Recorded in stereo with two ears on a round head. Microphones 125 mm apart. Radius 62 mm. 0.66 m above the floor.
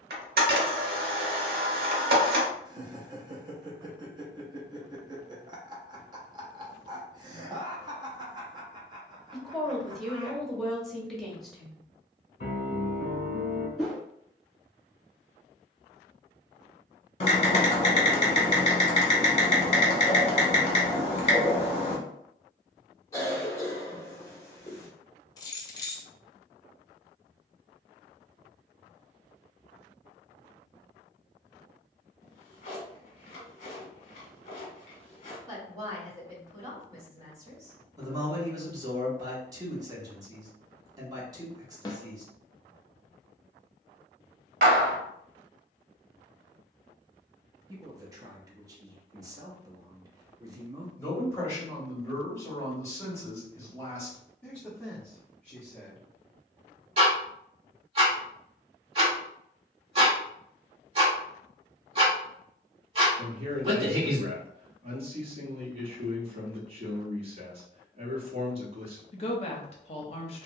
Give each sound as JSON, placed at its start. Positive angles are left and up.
{"t": 0.1, "sound": "a camera shutter", "side_deg": -80, "distance_m": 0.9}
{"t": 2.6, "sound": "laughter", "side_deg": -30, "distance_m": 0.7}
{"t": 9.3, "sound": "a woman speaking", "side_deg": 0, "distance_m": 0.8}
{"t": 12.4, "sound": "a piano", "side_deg": 50, "distance_m": 1.2}
{"t": 13.8, "sound": "a whoosh", "side_deg": 0, "distance_m": 1.1}
{"t": 17.2, "sound": "typing on a keyboard", "side_deg": 45, "distance_m": 1.1}
{"t": 23.1, "sound": "a cough", "side_deg": 20, "distance_m": 1.4}
{"t": 25.4, "sound": "keys jangling", "side_deg": 25, "distance_m": 0.5}
{"t": 32.2, "sound": "a drawer", "side_deg": 55, "distance_m": 1.1}
{"t": 35.5, "sound": "a woman speaking", "side_deg": -25, "distance_m": 1.3}
{"t": 38.0, "sound": "a man speaking", "side_deg": -25, "distance_m": 1.0}
{"t": 41.9, "sound": "a snare drum", "side_deg": 30, "distance_m": 0.6}
{"t": 44.6, "sound": "a clap", "side_deg": -60, "distance_m": 1.3}
{"t": 47.7, "sound": "a man speaking", "side_deg": -25, "distance_m": 0.7}
{"t": 51.0, "sound": "a man speaking", "side_deg": 20, "distance_m": 1.7}
{"t": 54.4, "sound": "a man speaking", "side_deg": 10, "distance_m": 0.7}
{"t": 57.0, "sound": "ticking", "side_deg": -40, "distance_m": 1.2}
{"t": 63.2, "sound": "a man speaking", "side_deg": -45, "distance_m": 1.0}
{"t": 69.1, "sound": "a woman speaking", "side_deg": 45, "distance_m": 0.7}